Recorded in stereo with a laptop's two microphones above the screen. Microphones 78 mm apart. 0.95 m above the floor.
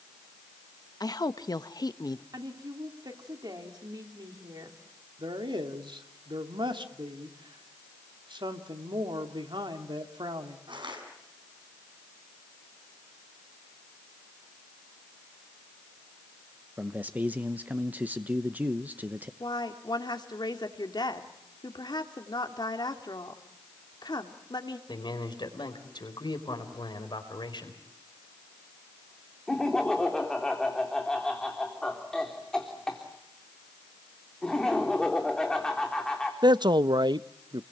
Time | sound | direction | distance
1.0 | a woman speaking | 55° left (ahead or behind) | 1.1 m
2.3 | a woman speaking | 55° right (ahead or behind) | 3 m
5.2 | a man speaking | 80° right | 2.5 m
10.7 | crushing | 75° right (ahead or behind) | 6 m
16.8 | a man speaking | 20° right (ahead or behind) | 0.8 m
19.4 | a woman speaking | 65° left (ahead or behind) | 2.5 m
24.9 | a man speaking | 70° left (ahead or behind) | 4.5 m
29.5 | laughter | 10° left (ahead or behind) | 3.5 m
36.4 | a man speaking | 65° right (ahead or behind) | 0.6 m